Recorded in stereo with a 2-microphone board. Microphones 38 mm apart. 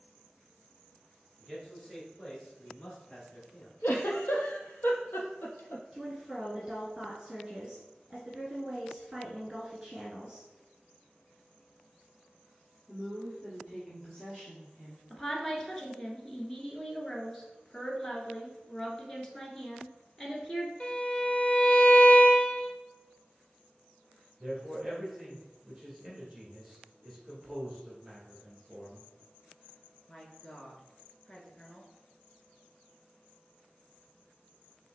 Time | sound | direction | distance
1.4 | a man speaking | 5° right (ahead or behind) | 1.9 m
3.8 | a giggle | 70° left (ahead or behind) | 0.8 m
5.9 | a woman speaking | 20° right (ahead or behind) | 1.6 m
12.9 | a woman speaking | 15° left (ahead or behind) | 1.7 m
15.1 | a woman speaking | 15° left (ahead or behind) | 1.2 m
20.8 | a violin | 35° left (ahead or behind) | 0.7 m
24.4 | a man speaking | centre (ahead or behind) | 1.9 m
30.1 | a woman speaking | 20° left (ahead or behind) | 1.1 m